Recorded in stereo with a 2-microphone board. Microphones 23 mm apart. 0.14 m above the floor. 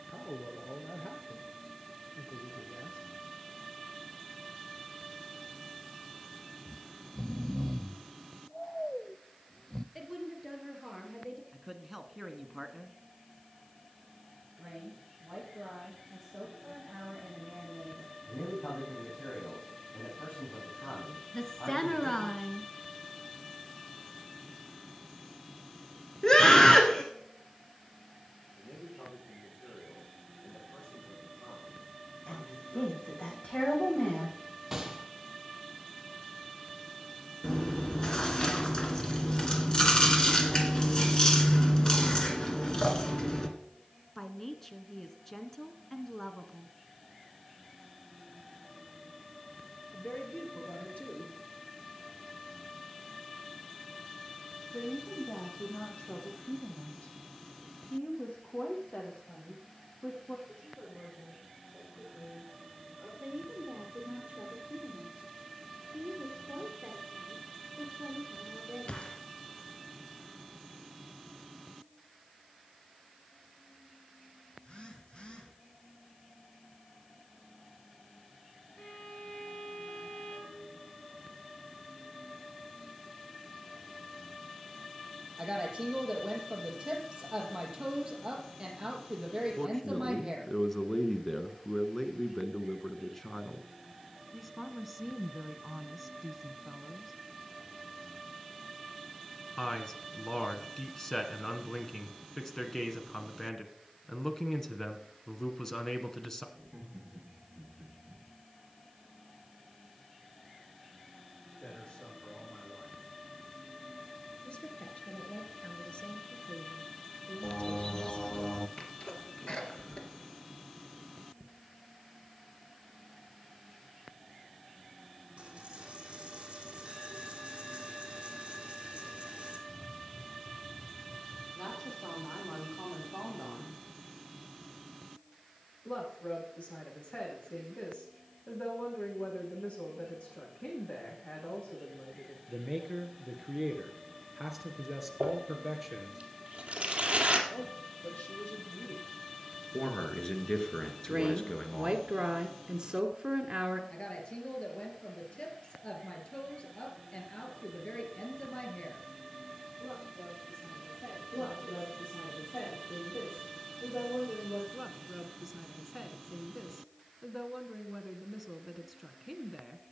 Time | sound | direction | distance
0.1 | a man speaking | 60° left (ahead or behind) | 2 m
6.7 | snoring | 30° left (ahead or behind) | 0.8 m
9.9 | a woman speaking | 5° left (ahead or behind) | 3 m
11.5 | a man speaking | 10° right (ahead or behind) | 1.3 m
14.6 | a woman speaking | 10° right (ahead or behind) | 7 m
18.3 | a man speaking | 80° left | 7.5 m
21.3 | a woman speaking | 25° left (ahead or behind) | 1.4 m
26.2 | a scream | 30° left (ahead or behind) | 1.7 m
28.6 | a man speaking | 70° left (ahead or behind) | 6 m
32.3 | a woman speaking | 70° left (ahead or behind) | 7 m
34.7 | a gunshot | 10° right (ahead or behind) | 1.6 m
37.4 | chewing | 35° left (ahead or behind) | 2 m
44.1 | a woman speaking | 20° left (ahead or behind) | 1.4 m
49.9 | a man speaking | 65° left (ahead or behind) | 3.5 m
54.7 | a woman speaking | 65° left (ahead or behind) | 4 m
60.5 | a woman speaking | 20° left (ahead or behind) | 6.5 m
63.2 | a woman speaking | 45° right (ahead or behind) | 2.5 m
68.9 | a gunshot | 45° left (ahead or behind) | 1.0 m
74.5 | a phone buzzing | 50° left (ahead or behind) | 3 m
78.8 | a violin | 80° left | 3.5 m
85.4 | a woman speaking | 20° right (ahead or behind) | 4 m
89.6 | a man speaking | 15° left (ahead or behind) | 1.1 m
94.3 | a woman speaking | 5° left (ahead or behind) | 1.2 m
99.6 | a man speaking | 20° left (ahead or behind) | 1.6 m
106.5 | laughter | 5° left (ahead or behind) | 7 m
111.6 | a man speaking | 55° left (ahead or behind) | 7 m
114.4 | a woman speaking | 50° left (ahead or behind) | 2 m
117.4 | a bird | 30° left (ahead or behind) | 0.8 m
118.8 | a sneeze | 45° left (ahead or behind) | 2.5 m
125.4 | a dropped coin | 45° right (ahead or behind) | 3 m
129.7 | tapping | 10° left (ahead or behind) | 6.5 m
131.6 | a woman speaking | 30° left (ahead or behind) | 4.5 m
135.8 | a woman speaking | 70° left (ahead or behind) | 9 m
142.5 | a man speaking | 5° right (ahead or behind) | 1.9 m
145.2 | crumpling | 50° right (ahead or behind) | 2 m
147.5 | a woman speaking | 70° left (ahead or behind) | 3.5 m
149.7 | a man speaking | 35° left (ahead or behind) | 2 m
151.1 | a woman speaking | 35° right (ahead or behind) | 1.3 m
153.9 | a woman speaking | 50° left (ahead or behind) | 3 m
159.8 | a woman speaking | 15° left (ahead or behind) | 4.5 m
161.3 | a woman speaking | 70° left (ahead or behind) | 4 m
164.7 | a woman speaking | centre (ahead or behind) | 1.2 m